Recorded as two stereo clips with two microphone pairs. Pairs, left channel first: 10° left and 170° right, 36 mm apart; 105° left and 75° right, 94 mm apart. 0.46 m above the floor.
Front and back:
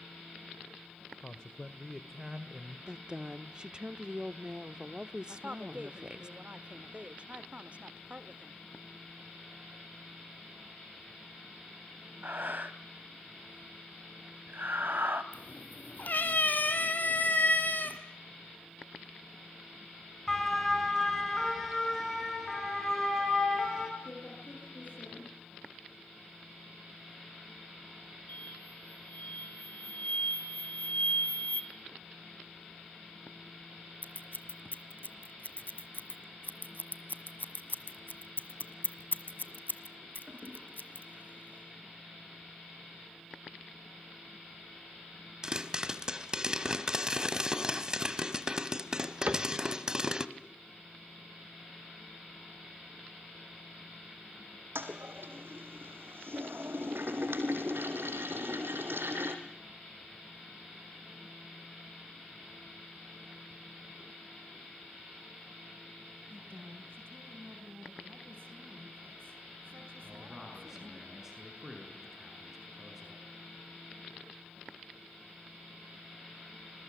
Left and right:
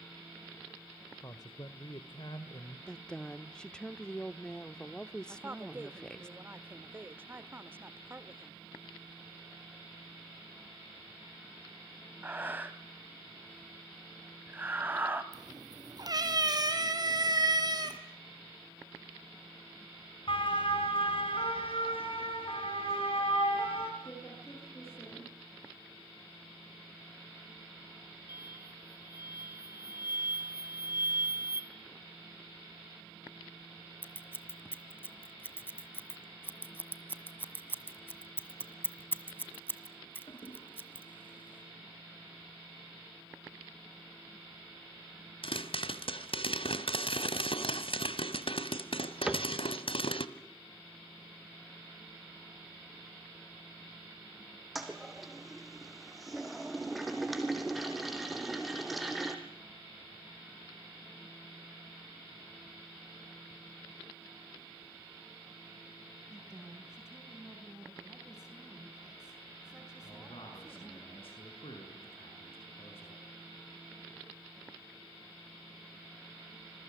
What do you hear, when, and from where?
1.2 s a man speaking: 65° left, 1.6 m; by 2.8 s 130° left, 1.6 m
2.9 s a woman speaking: 175° left, 0.8 m
5.3 s a woman speaking: 130° right, 1.2 m
12.2 s breathing: 140° right, 1.9 m
15.3 s a cat meowing: 25° right, 2.5 m
20.3 s a siren: 90° left, 3.5 m; by 23.9 s 95° left, 7.5 m
24.0 s a woman speaking: 45° left, 9 m
28.3 s an explosion: 10° right, 2.5 m
34.0 s scissors: 40° left, 1.6 m
40.3 s a toilet flushing: 135° left, 6.5 m
45.4 s a pop: 120° left, 1.3 m
49.3 s a cupboard door: 150° right, 0.9 m
54.8 s a toilet flushing: 160° right, 3.5 m
66.3 s a woman speaking: 155° right, 5.5 m
70.0 s a man speaking: 115° left, 7 m